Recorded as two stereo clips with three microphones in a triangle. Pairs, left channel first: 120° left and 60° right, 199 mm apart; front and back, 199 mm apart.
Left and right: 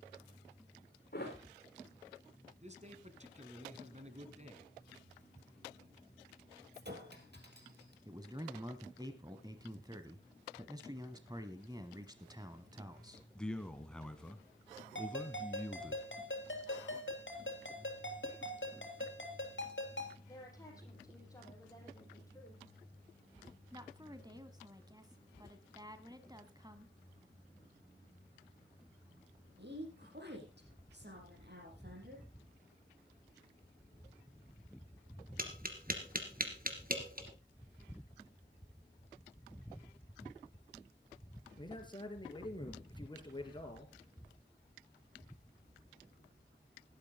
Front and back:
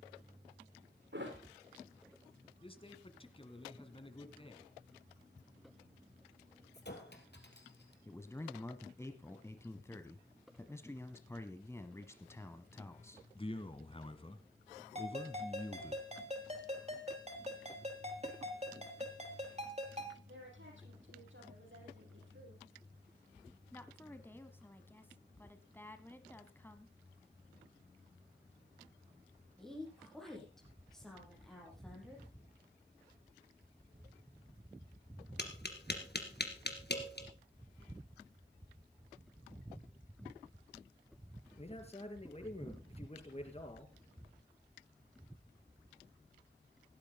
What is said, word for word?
This day particularly has been a good day. It was during the month of April, eighteen thirty, that Esther Young's party again reached the town of Taos. The Earl, however, although he yielded... Their attachment to each other was evidently true. Not for a day or so, I guess, but it's bad when it does come. Be quiet, Solomon Owl Thunder. Wait outside in the waiting room if you wish to wait at all.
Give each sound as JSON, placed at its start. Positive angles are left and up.
{"t": 1.1, "sound": "a thud", "azimuth_deg": 160, "distance_m": 5.0}
{"t": 2.6, "sound": "a man speaking", "azimuth_deg": -40, "distance_m": 1.9}
{"t": 6.7, "sound": "a clink", "azimuth_deg": -30, "distance_m": 2.5}
{"t": 8.1, "sound": "a man speaking", "azimuth_deg": -50, "distance_m": 1.0}
{"t": 13.3, "sound": "a man speaking", "azimuth_deg": 35, "distance_m": 1.4}
{"t": 14.9, "sound": "a ringtone", "azimuth_deg": 125, "distance_m": 3.0}
{"t": 20.3, "sound": "a woman speaking", "azimuth_deg": -170, "distance_m": 5.5}
{"t": 23.7, "sound": "a woman speaking", "azimuth_deg": -55, "distance_m": 1.0}
{"t": 29.6, "sound": "a woman speaking", "azimuth_deg": -90, "distance_m": 7.5}
{"t": 35.4, "sound": "tapping", "azimuth_deg": -25, "distance_m": 2.5}
{"t": 41.6, "sound": "a man speaking", "azimuth_deg": 55, "distance_m": 3.5}